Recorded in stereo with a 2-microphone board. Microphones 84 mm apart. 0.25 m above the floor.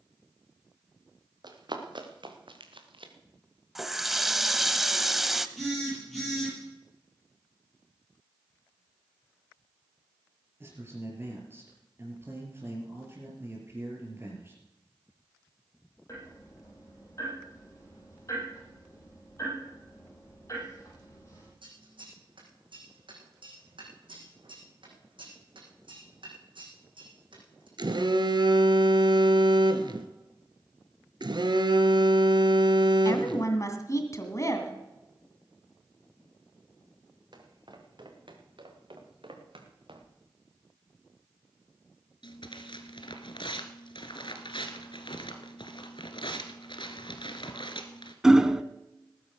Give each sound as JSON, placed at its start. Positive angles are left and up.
{"t": 1.4, "sound": "running footsteps", "side_deg": -60, "distance_m": 3.5}
{"t": 3.8, "sound": "a running tap", "side_deg": -5, "distance_m": 0.7}
{"t": 5.6, "sound": "a phone buzzing", "side_deg": 0, "distance_m": 8.0}
{"t": 10.6, "sound": "a man speaking", "side_deg": -30, "distance_m": 4.0}
{"t": 16.1, "sound": "ticking", "side_deg": 40, "distance_m": 5.5}
{"t": 21.6, "sound": "scissors", "side_deg": -80, "distance_m": 5.0}
{"t": 27.8, "sound": "a phone buzzing", "side_deg": -65, "distance_m": 1.2}
{"t": 33.0, "sound": "a woman speaking", "side_deg": 40, "distance_m": 2.0}
{"t": 37.3, "sound": "footsteps", "side_deg": -60, "distance_m": 4.0}
{"t": 42.2, "sound": "tearing paper", "side_deg": 75, "distance_m": 1.4}
{"t": 48.2, "sound": "hammering", "side_deg": -5, "distance_m": 0.6}